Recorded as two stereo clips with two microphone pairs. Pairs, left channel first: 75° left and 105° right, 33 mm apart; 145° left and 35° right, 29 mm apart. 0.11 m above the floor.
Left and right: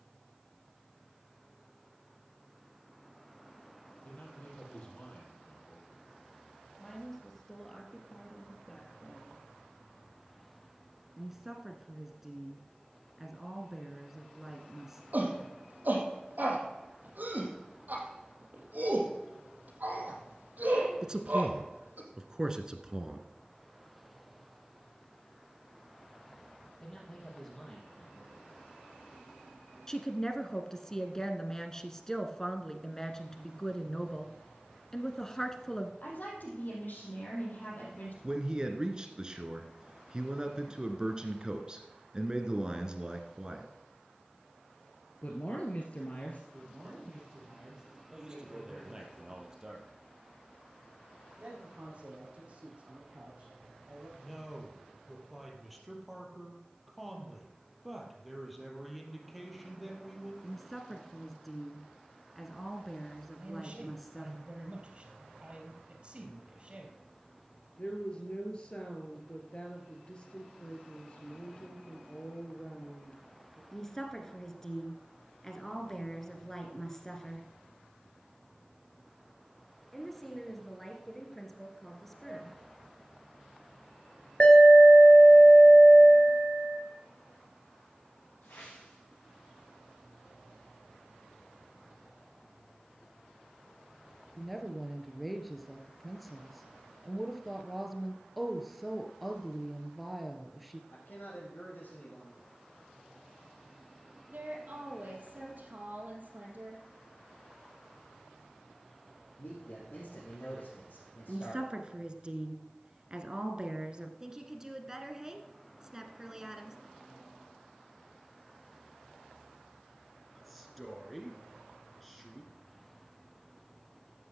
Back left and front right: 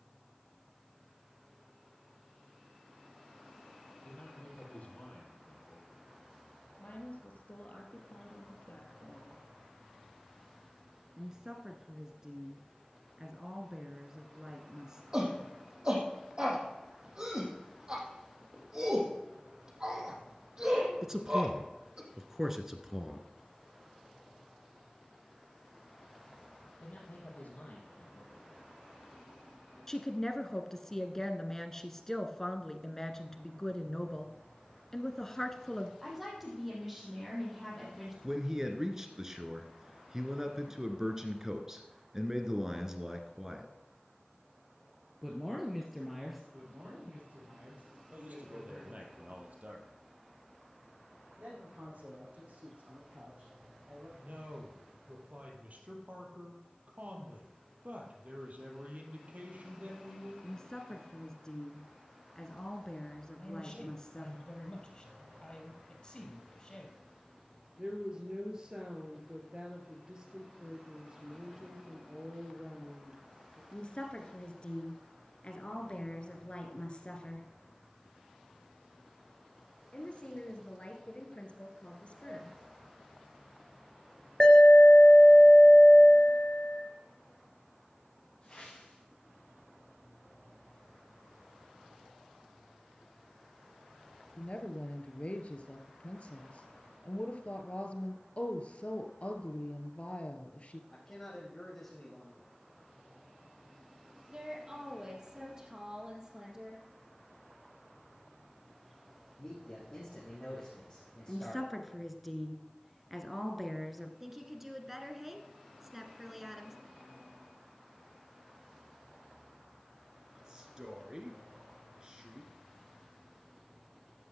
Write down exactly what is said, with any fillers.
Did not make up his mind. Minos was still occupied in his death bed. And he suffered for his deed, as all bearers of light must suffer. It's a poem. Of course it's a poem. Did not make up his mind. She could never hope to see again the man she still fondly imagined to be good and noble, and with a heart full of, I'd like to be a missionary and have adventure. When he had reached the shore, he went up into a birchen copse and made the lions lie quiet. Good morning, Mister Myers. Good morning, Mister Myers. Oh, you used to go there at night when all was dark. Then Papa said I took seats on the couch. I looked. No, replied Mister Parker calmly, but there is every indication that we will. And he suffered for his deed, as all bearers of light must suffer. Very much ashamed. I am exceedingly ashamed. There was no sound but that of the distant breakers mounting and all around. And he suffered for his deed, as all bearers of light must suffer. In the semen is the life-giving principle called the sperm. He never went into rages like the princess, and would have thought Rosamond, oh, so ugly and vile if she... I cannot endure this any longer. They're always so tall and slender. Meekly instantly noticed this. And, and he suffered for his deed, as all bearers of... Think you could do it better, hey? Snapped Curly Adams. A story?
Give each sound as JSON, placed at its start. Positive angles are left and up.
{"t": 4.0, "sound": "a man speaking", "azimuth_deg": 110, "distance_m": 4.5}
{"t": 6.8, "sound": "a woman speaking", "azimuth_deg": 155, "distance_m": 2.5}
{"t": 11.2, "sound": "a woman speaking", "azimuth_deg": -40, "distance_m": 1.2}
{"t": 15.1, "sound": "a shout", "azimuth_deg": -85, "distance_m": 4.0}
{"t": 21.0, "sound": "a man speaking", "azimuth_deg": -80, "distance_m": 1.2}
{"t": 26.8, "sound": "a man speaking", "azimuth_deg": 135, "distance_m": 3.0}
{"t": 29.9, "sound": "a woman speaking", "azimuth_deg": 105, "distance_m": 1.1}
{"t": 36.0, "sound": "a woman speaking", "azimuth_deg": 55, "distance_m": 5.0}
{"t": 38.2, "sound": "a man speaking", "azimuth_deg": -80, "distance_m": 1.5}
{"t": 45.2, "sound": "a man speaking", "azimuth_deg": 50, "distance_m": 1.6}
{"t": 46.5, "sound": "a man speaking", "azimuth_deg": -35, "distance_m": 7.5}
{"t": 48.1, "sound": "a man speaking", "azimuth_deg": -40, "distance_m": 3.0}
{"t": 51.4, "sound": "a man speaking", "azimuth_deg": -55, "distance_m": 6.5}
{"t": 54.2, "sound": "a man speaking", "azimuth_deg": -15, "distance_m": 3.0}
{"t": 60.4, "sound": "a woman speaking", "azimuth_deg": 155, "distance_m": 1.2}
{"t": 63.4, "sound": "a man speaking", "azimuth_deg": -155, "distance_m": 2.5}
{"t": 67.8, "sound": "a woman speaking", "azimuth_deg": 25, "distance_m": 2.0}
{"t": 73.7, "sound": "a woman speaking", "azimuth_deg": 145, "distance_m": 2.0}
{"t": 79.9, "sound": "a woman speaking", "azimuth_deg": 155, "distance_m": 2.0}
{"t": 82.2, "sound": "a flute", "azimuth_deg": -5, "distance_m": 2.5}
{"t": 84.4, "sound": "an alarm", "azimuth_deg": 105, "distance_m": 2.0}
{"t": 88.4, "sound": "a whoosh", "azimuth_deg": 80, "distance_m": 4.0}
{"t": 94.4, "sound": "a woman speaking", "azimuth_deg": 165, "distance_m": 1.6}
{"t": 100.9, "sound": "a man speaking", "azimuth_deg": 65, "distance_m": 4.0}
{"t": 104.3, "sound": "a woman speaking", "azimuth_deg": -90, "distance_m": 3.5}
{"t": 109.4, "sound": "a man speaking", "azimuth_deg": 70, "distance_m": 5.0}
{"t": 111.3, "sound": "a woman speaking", "azimuth_deg": -120, "distance_m": 1.5}
{"t": 114.2, "sound": "a woman speaking", "azimuth_deg": -90, "distance_m": 1.6}
{"t": 120.3, "sound": "a man speaking", "azimuth_deg": -10, "distance_m": 1.6}